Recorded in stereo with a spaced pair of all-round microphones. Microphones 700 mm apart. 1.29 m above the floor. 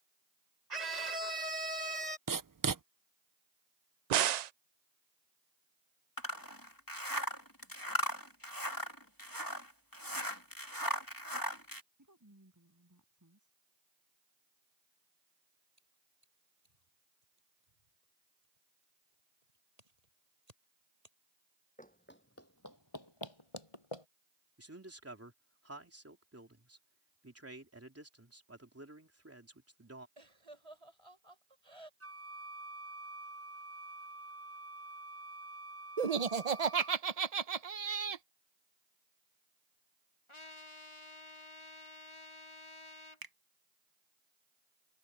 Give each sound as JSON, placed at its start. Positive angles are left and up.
{"t": 0.7, "sound": "a scream", "side_deg": -70}
{"t": 2.3, "sound": "writing", "side_deg": -30}
{"t": 4.1, "sound": "a crack", "side_deg": -70}
{"t": 6.2, "sound": "a zipper", "side_deg": 30}
{"t": 12.0, "sound": "a woman speaking", "side_deg": -25}
{"t": 15.8, "sound": "chewing", "side_deg": -60}
{"t": 21.8, "sound": "running footsteps", "side_deg": 10}
{"t": 24.6, "sound": "a man speaking", "side_deg": -20}
{"t": 30.2, "sound": "laughter", "side_deg": -45}
{"t": 32.0, "sound": "a flute", "side_deg": -20}
{"t": 36.0, "sound": "laughter", "side_deg": -60}
{"t": 40.3, "sound": "a trumpet", "side_deg": 45}
{"t": 43.2, "sound": "a finger snap", "side_deg": -30}